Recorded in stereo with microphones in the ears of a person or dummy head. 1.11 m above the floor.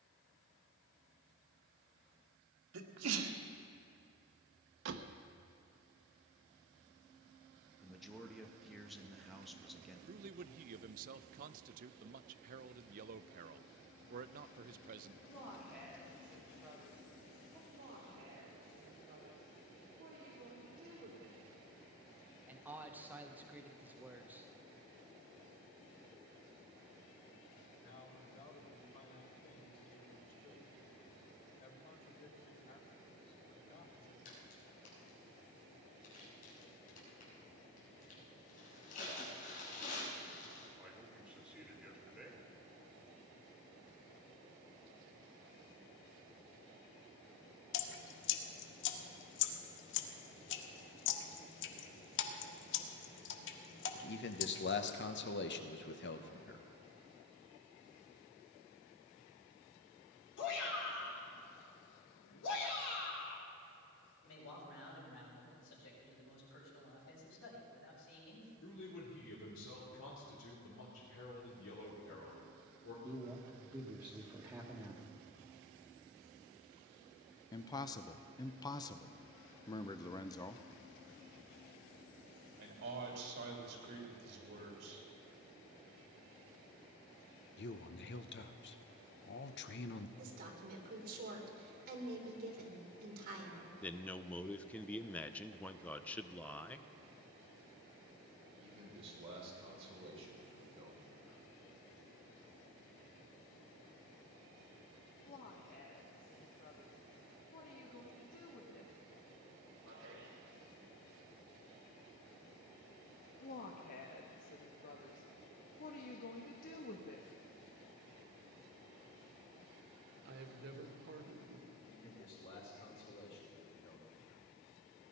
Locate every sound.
2.7 s a sneeze: 85° right, 1.7 m
4.8 s a door slam: 75° right (ahead or behind), 0.9 m
7.8 s a man speaking: centre (ahead or behind), 1.4 m
10.1 s a man speaking: 45° right (ahead or behind), 0.5 m
15.2 s a woman speaking: 5° right (ahead or behind), 6 m
17.7 s a woman speaking: 50° right (ahead or behind), 3 m
22.5 s a man speaking: 10° right (ahead or behind), 1.2 m
27.8 s a man speaking: 45° left (ahead or behind), 2.5 m
34.2 s a crack: 45° left (ahead or behind), 6.5 m
40.8 s a man speaking: 5° right (ahead or behind), 3 m
47.7 s dripping: 70° left (ahead or behind), 1.6 m
54.0 s a man speaking: 60° left (ahead or behind), 1.2 m
60.4 s a shout: 75° left (ahead or behind), 3 m
64.2 s a man speaking: 70° left (ahead or behind), 6 m
68.6 s a man speaking: 75° left (ahead or behind), 3.5 m
73.0 s a man speaking: 5° right (ahead or behind), 1.4 m
77.5 s a man speaking: 25° left (ahead or behind), 0.6 m
82.6 s a man speaking: 60° right (ahead or behind), 4 m
87.6 s a man speaking: 55° left (ahead or behind), 0.8 m
90.2 s a woman speaking: 50° right (ahead or behind), 3.5 m
93.8 s a man speaking: 10° left (ahead or behind), 0.6 m
98.5 s a man speaking: 30° right (ahead or behind), 5 m
105.2 s a woman speaking: 45° left (ahead or behind), 2 m
109.8 s a man speaking: 65° right (ahead or behind), 4.5 m
113.4 s a woman speaking: 50° left (ahead or behind), 1.2 m
120.2 s a woman speaking: 60° right (ahead or behind), 1.5 m
121.8 s a man speaking: 45° left (ahead or behind), 3.5 m